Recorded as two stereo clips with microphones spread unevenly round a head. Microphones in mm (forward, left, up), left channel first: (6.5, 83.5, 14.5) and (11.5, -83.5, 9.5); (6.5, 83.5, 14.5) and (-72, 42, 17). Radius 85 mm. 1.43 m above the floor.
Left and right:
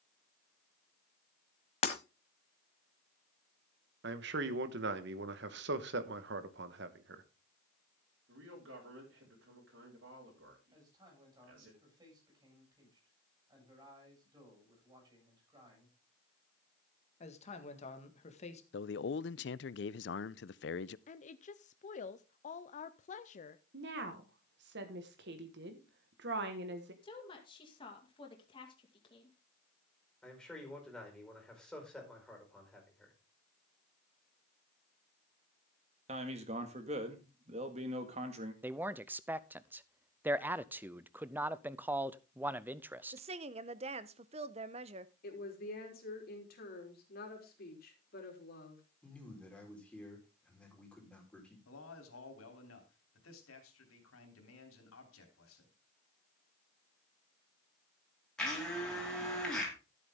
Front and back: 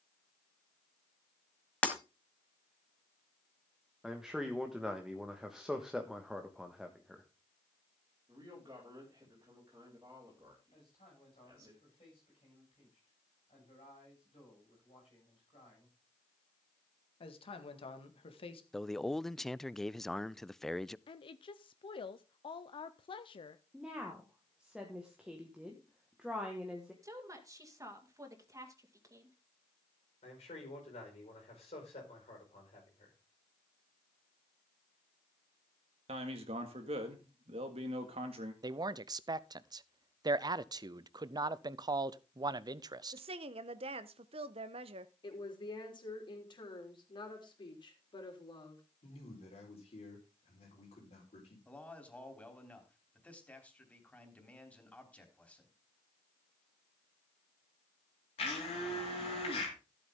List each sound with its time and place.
1.8 s breaking glass: 90° left, 1.5 m
4.0 s a man speaking: 65° right, 1.2 m
8.3 s a man speaking: 80° right, 5 m
10.7 s a man speaking: 25° right, 10 m
17.2 s a man speaking: 40° left, 1.7 m
18.7 s a man speaking: 115° left, 0.5 m
21.1 s a woman speaking: 45° left, 0.6 m
23.7 s a woman speaking: 65° right, 1.5 m
27.0 s a woman speaking: 155° left, 2 m
30.2 s a man speaking: 5° left, 5 m
36.1 s a man speaking: 145° right, 1.8 m
38.6 s a man speaking: 160° right, 0.5 m
43.1 s a woman speaking: 145° right, 0.7 m
45.2 s a woman speaking: 55° left, 3.5 m
49.0 s a man speaking: 10° left, 4 m
51.6 s a man speaking: 100° left, 3.5 m
58.4 s a blender: 5° left, 4 m